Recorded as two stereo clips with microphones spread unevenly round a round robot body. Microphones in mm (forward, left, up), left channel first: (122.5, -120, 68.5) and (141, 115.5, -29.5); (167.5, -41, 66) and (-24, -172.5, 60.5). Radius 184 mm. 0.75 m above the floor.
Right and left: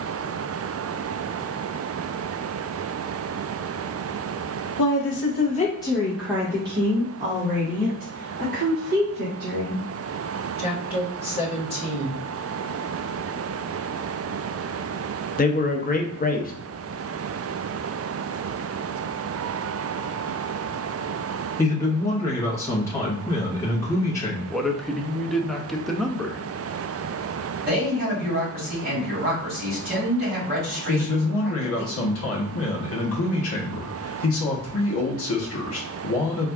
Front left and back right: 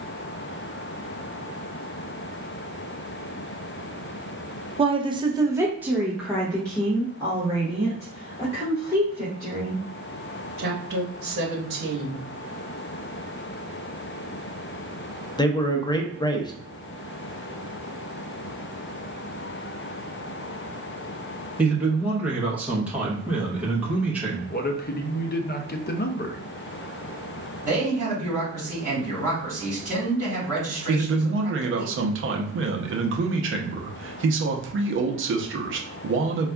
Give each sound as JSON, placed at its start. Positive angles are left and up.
{"t": 4.8, "sound": "a woman speaking", "azimuth_deg": -100, "distance_m": 0.8}
{"t": 10.6, "sound": "a woman speaking", "azimuth_deg": -165, "distance_m": 1.1}
{"t": 15.4, "sound": "a man speaking", "azimuth_deg": -25, "distance_m": 0.8}
{"t": 21.6, "sound": "a man speaking", "azimuth_deg": 145, "distance_m": 0.8}
{"t": 24.5, "sound": "a man speaking", "azimuth_deg": 30, "distance_m": 0.6}
{"t": 27.6, "sound": "a man speaking", "azimuth_deg": 135, "distance_m": 1.7}
{"t": 30.9, "sound": "a man speaking", "azimuth_deg": -150, "distance_m": 0.7}